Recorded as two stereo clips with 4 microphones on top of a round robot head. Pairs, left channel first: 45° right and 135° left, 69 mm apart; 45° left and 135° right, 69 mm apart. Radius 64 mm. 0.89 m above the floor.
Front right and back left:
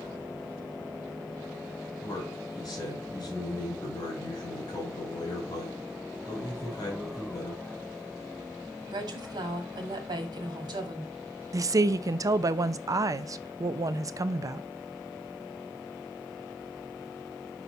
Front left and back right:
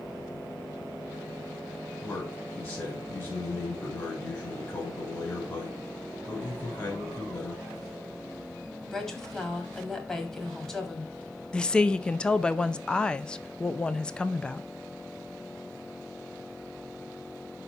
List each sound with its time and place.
2.0 s a man speaking: 15° right, 3.5 m
8.9 s a woman speaking: 130° left, 2 m
11.5 s a woman speaking: 120° left, 0.6 m